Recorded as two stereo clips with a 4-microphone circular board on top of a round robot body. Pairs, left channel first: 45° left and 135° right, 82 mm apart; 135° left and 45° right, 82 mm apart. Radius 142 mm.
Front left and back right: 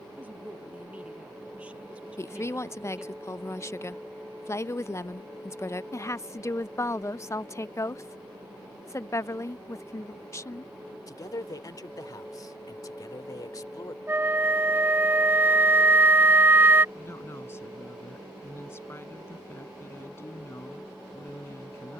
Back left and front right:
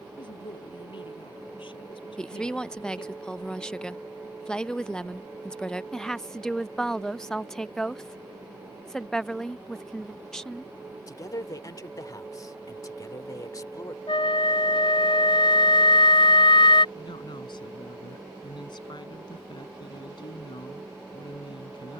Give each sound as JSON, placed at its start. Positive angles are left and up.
{"t": 0.2, "sound": "a woman speaking", "azimuth_deg": 155}
{"t": 2.2, "sound": "a woman speaking", "azimuth_deg": 60}
{"t": 5.9, "sound": "a woman speaking", "azimuth_deg": 55}
{"t": 11.1, "sound": "a man speaking", "azimuth_deg": 90}
{"t": 14.1, "sound": "a flute", "azimuth_deg": 160}
{"t": 16.9, "sound": "a woman speaking", "azimuth_deg": 105}